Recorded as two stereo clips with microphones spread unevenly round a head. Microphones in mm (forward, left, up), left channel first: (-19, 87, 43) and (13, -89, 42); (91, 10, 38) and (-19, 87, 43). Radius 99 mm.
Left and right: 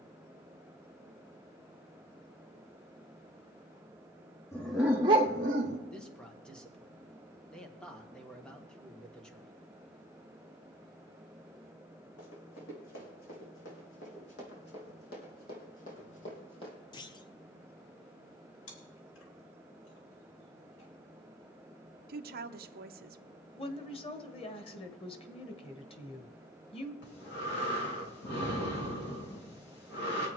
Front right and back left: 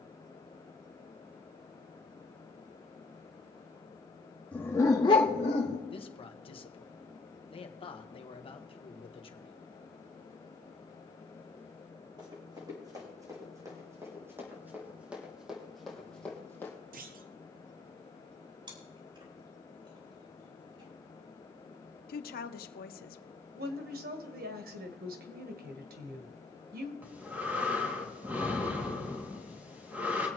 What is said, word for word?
This brought disappointment. They had thought they were about through with the train. Two childish voices. When the result of the accident was communicated to you, you...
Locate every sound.
4.5 s a dog barking: 40° left, 1.1 m; by 5.8 s 70° right, 1.5 m
5.9 s a man speaking: 15° left, 1.5 m
12.2 s running footsteps: 90° left, 7 m; by 16.8 s 35° left, 3.5 m
16.9 s a clunk: 165° left, 0.7 m
18.7 s chewing: 90° left, 3.5 m
22.1 s a woman speaking: 40° right, 0.8 m
23.6 s a woman speaking: 160° left, 1.2 m
27.0 s breathing: 70° left, 2.5 m